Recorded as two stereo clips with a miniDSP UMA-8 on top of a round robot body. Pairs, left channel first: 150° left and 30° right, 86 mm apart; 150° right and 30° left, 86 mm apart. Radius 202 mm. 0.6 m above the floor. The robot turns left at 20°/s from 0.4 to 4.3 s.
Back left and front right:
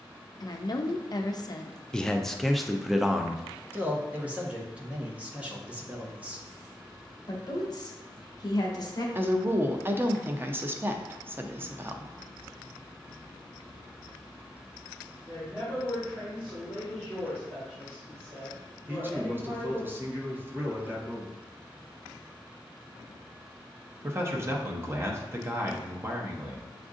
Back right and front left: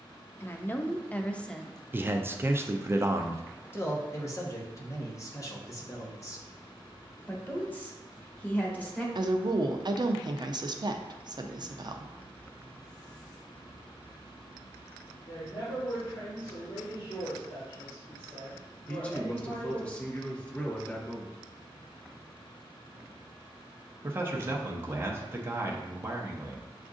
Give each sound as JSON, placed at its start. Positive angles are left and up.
{"t": 0.4, "sound": "a woman speaking", "azimuth_deg": 155, "distance_m": 0.7}
{"t": 1.9, "sound": "a man speaking", "azimuth_deg": 75, "distance_m": 0.7}
{"t": 3.7, "sound": "a man speaking", "azimuth_deg": -90, "distance_m": 1.3}
{"t": 7.3, "sound": "a woman speaking", "azimuth_deg": 145, "distance_m": 1.4}
{"t": 9.2, "sound": "a woman speaking", "azimuth_deg": 30, "distance_m": 0.7}
{"t": 15.3, "sound": "a woman speaking", "azimuth_deg": -120, "distance_m": 1.9}
{"t": 18.9, "sound": "a man speaking", "azimuth_deg": -85, "distance_m": 1.1}
{"t": 24.0, "sound": "a man speaking", "azimuth_deg": -5, "distance_m": 0.9}